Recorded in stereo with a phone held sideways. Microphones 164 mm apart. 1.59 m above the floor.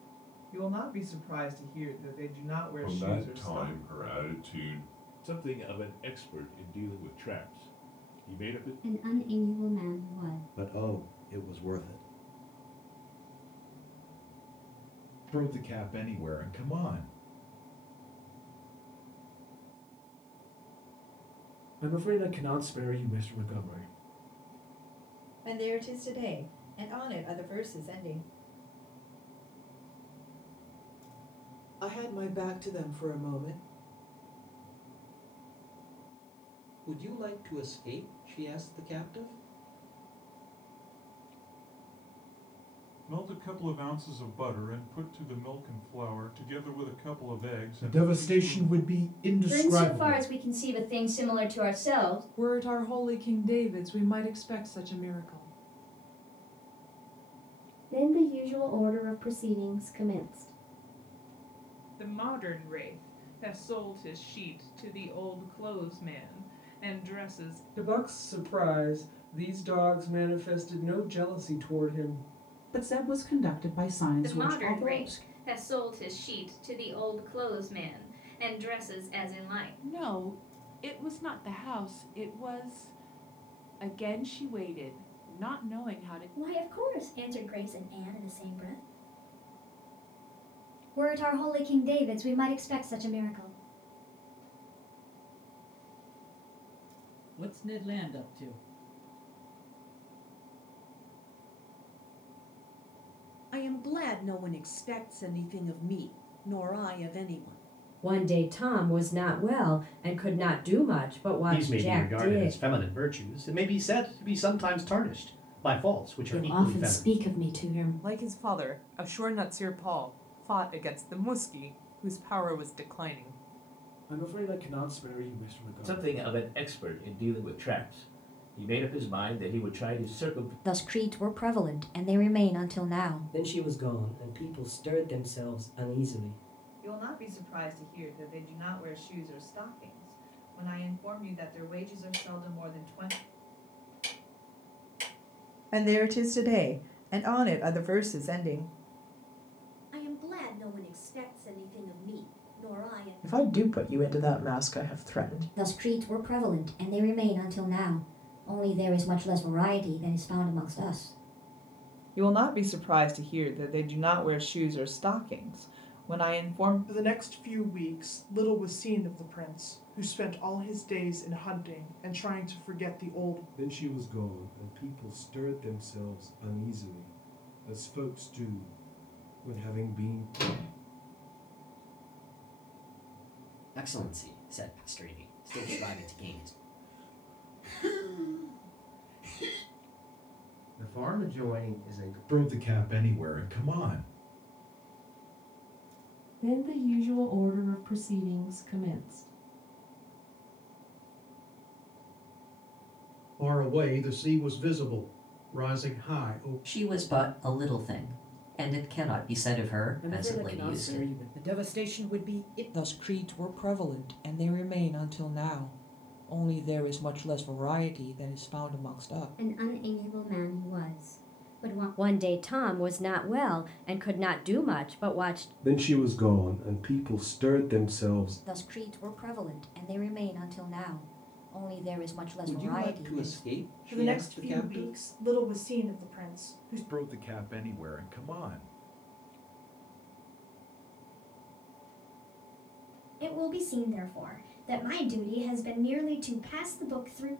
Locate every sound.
0.5 s a woman speaking: 60° right (ahead or behind), 1.4 m
2.8 s a man speaking: 35° right (ahead or behind), 1.6 m
5.2 s a man speaking: 50° left (ahead or behind), 0.6 m
8.8 s a woman speaking: 40° right (ahead or behind), 2 m
10.6 s a man speaking: 70° left (ahead or behind), 0.7 m
15.3 s a man speaking: 45° left (ahead or behind), 0.6 m
21.8 s a man speaking: 50° right (ahead or behind), 0.9 m
25.4 s a woman speaking: 30° right (ahead or behind), 1.5 m
31.8 s a woman speaking: 30° left (ahead or behind), 1.0 m
36.9 s a woman speaking: 75° right (ahead or behind), 1.7 m
43.1 s a man speaking: 30° right (ahead or behind), 1.6 m
47.8 s a man speaking: 10° right (ahead or behind), 1.3 m
49.5 s a woman speaking: 50° right (ahead or behind), 1.8 m
52.4 s a woman speaking: 20° left (ahead or behind), 1.0 m
57.9 s a woman speaking: 55° right (ahead or behind), 0.8 m
62.0 s a woman speaking: 70° left (ahead or behind), 0.5 m
67.8 s a woman speaking: 70° right (ahead or behind), 1.4 m
72.7 s a woman speaking: 75° left (ahead or behind), 0.8 m
74.2 s a woman speaking: 75° right (ahead or behind), 1.2 m
79.8 s a woman speaking: 5° left (ahead or behind), 0.7 m
86.4 s a woman speaking: 85° right, 1.3 m
91.0 s a woman speaking: 65° right (ahead or behind), 1.2 m
97.4 s a man speaking: 75° right (ahead or behind), 1.9 m
103.5 s a woman speaking: 65° left (ahead or behind), 0.6 m
108.0 s a woman speaking: 15° right (ahead or behind), 1.2 m
111.5 s a man speaking: 5° left (ahead or behind), 0.9 m
116.3 s a woman speaking: 45° left (ahead or behind), 1.1 m
118.0 s a woman speaking: 15° right (ahead or behind), 0.5 m
124.1 s a man speaking: 40° left (ahead or behind), 1.1 m
125.8 s a man speaking: 15° right (ahead or behind), 1.0 m
130.7 s a woman speaking: 5° left (ahead or behind), 0.6 m
133.3 s a man speaking: 35° left (ahead or behind), 1.0 m
136.8 s a woman speaking: 55° right (ahead or behind), 1.6 m
142.1 s ticking: 50° right (ahead or behind), 2.5 m
145.7 s a woman speaking: 15° right (ahead or behind), 0.5 m
149.9 s a woman speaking: 85° right, 1.2 m
153.2 s a woman speaking: 20° left (ahead or behind), 0.7 m
155.6 s a woman speaking: 70° right (ahead or behind), 1.6 m
162.2 s a woman speaking: 35° right (ahead or behind), 0.5 m
166.9 s a woman speaking: 60° left (ahead or behind), 0.8 m
173.6 s a man speaking: 55° right (ahead or behind), 1.3 m
180.3 s a microwave: 60° left (ahead or behind), 0.9 m
183.8 s a man speaking: 55° left (ahead or behind), 0.8 m
185.5 s a gasp: 40° right (ahead or behind), 1.9 m
190.8 s a man speaking: 70° right (ahead or behind), 1.8 m
192.3 s a man speaking: 55° right (ahead or behind), 1.5 m
196.4 s a woman speaking: 40° right (ahead or behind), 1.9 m
203.4 s a man speaking: 70° right (ahead or behind), 1.5 m
206.7 s a man speaking: 5° left (ahead or behind), 1.1 m
210.0 s a man speaking: 50° left (ahead or behind), 0.8 m
211.3 s a man speaking: 80° right, 0.8 m
212.7 s a woman speaking: 35° left (ahead or behind), 0.6 m
219.4 s a woman speaking: 80° left, 0.9 m
222.0 s a woman speaking: 5° right (ahead or behind), 0.5 m
225.6 s a man speaking: 10° right (ahead or behind), 0.6 m
228.5 s a woman speaking: 5° left (ahead or behind), 0.8 m
232.5 s a woman speaking: 45° left (ahead or behind), 0.9 m
233.9 s a woman speaking: 55° right (ahead or behind), 1.3 m
236.9 s a man speaking: 10° right (ahead or behind), 0.6 m
243.2 s a woman speaking: 75° right (ahead or behind), 1.7 m